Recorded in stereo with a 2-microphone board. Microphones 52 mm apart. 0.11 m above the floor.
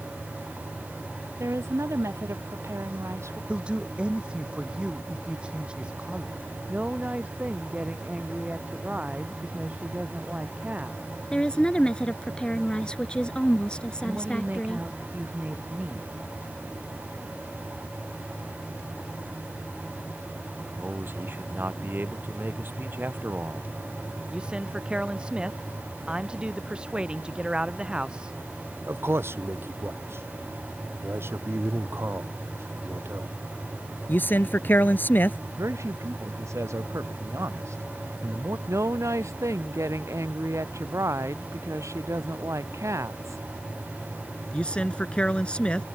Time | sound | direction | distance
1.4 | a woman speaking | 70° right (ahead or behind) | ?
3.5 | a man speaking | 20° right (ahead or behind) | ?
6.7 | a woman speaking | 30° right (ahead or behind) | ?
11.3 | a woman speaking | 20° left (ahead or behind) | ?
14.0 | a woman speaking | 35° right (ahead or behind) | ?
20.6 | a man speaking | 45° right (ahead or behind) | ?
24.3 | a man speaking | 20° right (ahead or behind) | ?
28.9 | a man speaking | 55° right (ahead or behind) | ?
34.1 | a man speaking | 45° left (ahead or behind) | ?
35.6 | a man speaking | 75° right (ahead or behind) | ?
38.7 | a woman speaking | 80° right | ?
44.5 | a man speaking | 20° left (ahead or behind) | ?